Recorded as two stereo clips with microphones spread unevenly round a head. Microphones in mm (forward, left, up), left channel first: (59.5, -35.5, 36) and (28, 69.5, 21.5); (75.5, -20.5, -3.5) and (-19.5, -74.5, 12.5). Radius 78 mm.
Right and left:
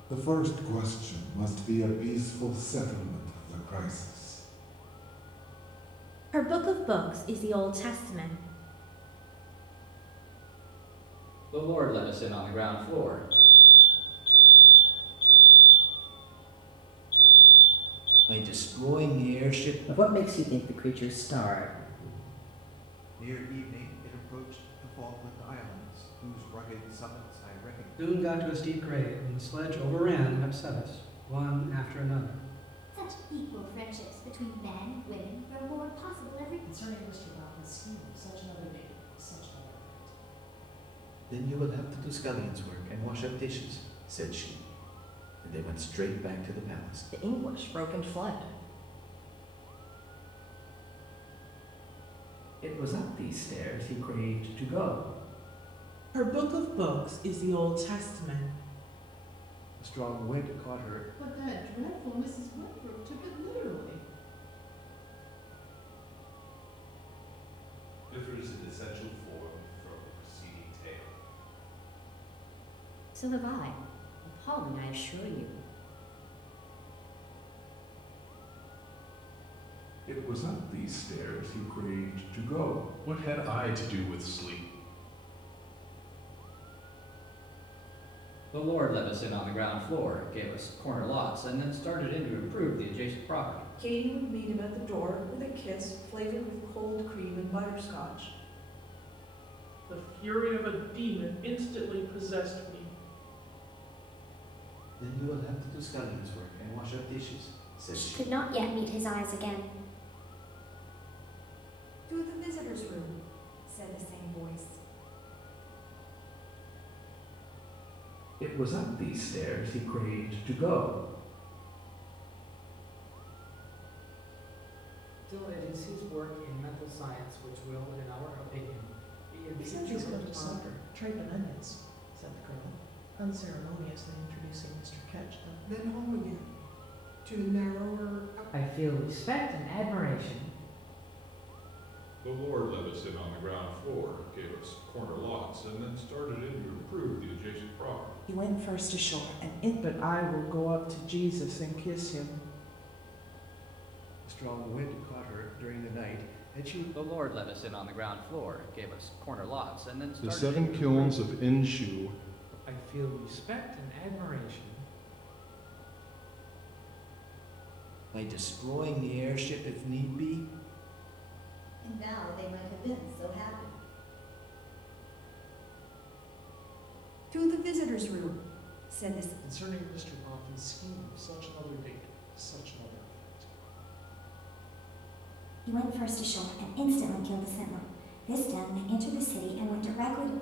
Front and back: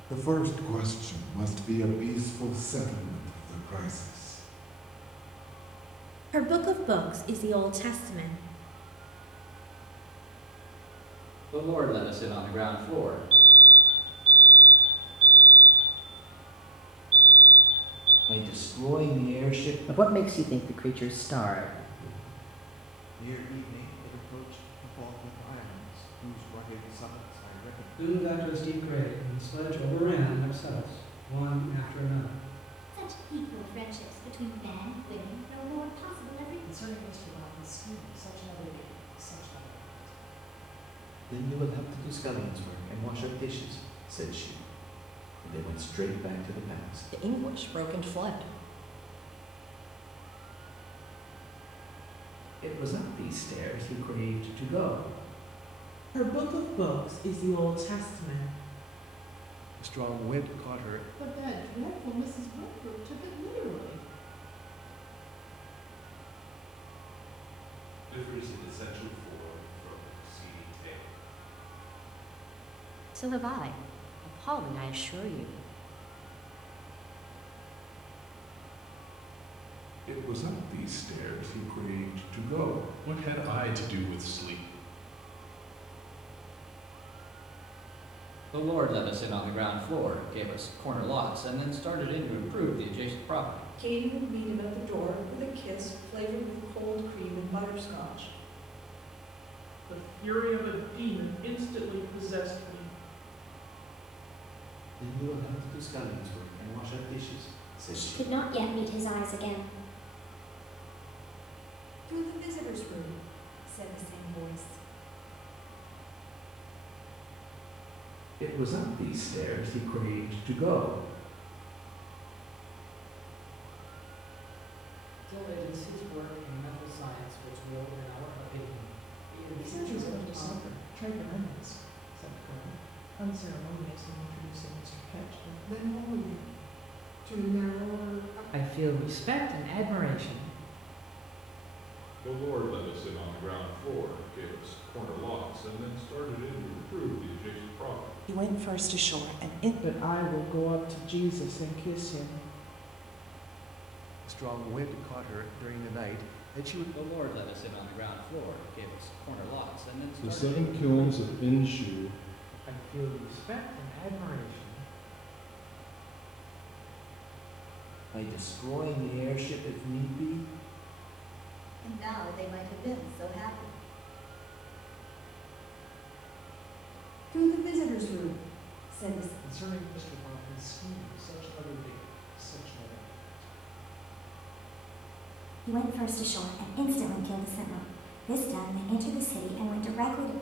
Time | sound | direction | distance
0.1 | a man speaking | 30° right | 1.1 m
6.3 | a woman speaking | 175° right | 0.6 m
11.5 | a man speaking | 95° right | 3 m
13.3 | a fire alarm | 110° right | 4 m
18.3 | a man speaking | 130° left | 0.9 m
19.9 | a man speaking | 45° right | 0.5 m
21.7 | tapping | 90° right | 3.5 m
23.2 | a man speaking | 15° right | 0.8 m
28.0 | a man speaking | 25° left | 1.6 m
32.9 | a woman speaking | 135° right | 2.5 m
36.7 | a man speaking | 35° right | 2 m
41.3 | a man speaking | 155° left | 1.0 m
47.1 | a woman speaking | 170° right | 0.7 m
52.6 | a man speaking | 150° right | 2 m
56.1 | a woman speaking | 75° left | 0.8 m
59.8 | a man speaking | 135° right | 0.7 m
61.2 | a woman speaking | 125° right | 3.5 m
68.1 | a man speaking | 120° right | 2.5 m
73.2 | a woman speaking | 65° right | 0.8 m
80.1 | a man speaking | 140° right | 1.4 m
83.0 | a man speaking | 160° right | 1.2 m
88.5 | a man speaking | 115° right | 1.4 m
93.8 | a woman speaking | 145° right | 2 m
99.9 | a woman speaking | 170° left | 1.9 m
105.0 | a man speaking | 95° right | 3 m
107.9 | a woman speaking | 5° left | 1.5 m
112.1 | a woman speaking | 135° right | 2 m
118.4 | a man speaking | 135° right | 1.1 m
125.3 | a man speaking | 170° right | 1.8 m
129.6 | a woman speaking | 125° left | 0.8 m
135.7 | a woman speaking | 140° left | 1.6 m
138.5 | a man speaking | 145° right | 0.7 m
142.2 | a man speaking | 125° left | 1.3 m
148.3 | a woman speaking | 125° right | 0.9 m
149.8 | a woman speaking | 10° right | 0.6 m
154.2 | a man speaking | 95° right | 0.7 m
156.9 | a man speaking | 25° left | 0.7 m
160.2 | a man speaking | 25° left | 0.6 m
162.7 | a man speaking | 130° left | 0.9 m
168.1 | a man speaking | 110° left | 0.7 m
171.8 | a woman speaking | 65° right | 3.5 m
177.3 | a woman speaking | 105° left | 1.0 m
179.4 | a man speaking | 115° left | 1.0 m
185.7 | a woman speaking | 45° right | 2.5 m